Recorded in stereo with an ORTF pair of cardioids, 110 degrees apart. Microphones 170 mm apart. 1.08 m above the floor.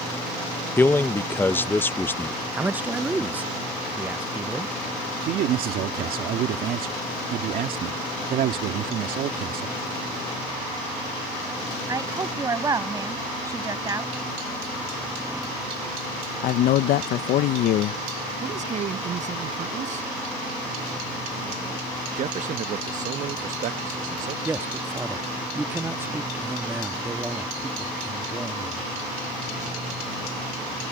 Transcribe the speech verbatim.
Healing because this was the... How much do I lose? He asked Peter. To you, Missus Oldcastle, I would have answered had you asked me, but I was waiting for Miss Oldcastle. I hope you are well, ma'am, she jerked out. I've known that for forty years. What is Harry and twenty-seven fitness? Jefferson had looked at so many prospectuses and so... Yes, but Father, you cannot speak to him now. There are people in the drawing room.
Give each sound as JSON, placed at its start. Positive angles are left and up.
{"t": 0.8, "sound": "a man speaking", "azimuth_deg": 15}
{"t": 2.5, "sound": "a man speaking", "azimuth_deg": -10}
{"t": 5.2, "sound": "a man speaking", "azimuth_deg": -65}
{"t": 11.9, "sound": "a woman speaking", "azimuth_deg": -20}
{"t": 16.4, "sound": "a man speaking", "azimuth_deg": 65}
{"t": 18.4, "sound": "a man speaking", "azimuth_deg": -50}
{"t": 22.2, "sound": "a man speaking", "azimuth_deg": -55}
{"t": 24.4, "sound": "a man speaking", "azimuth_deg": -15}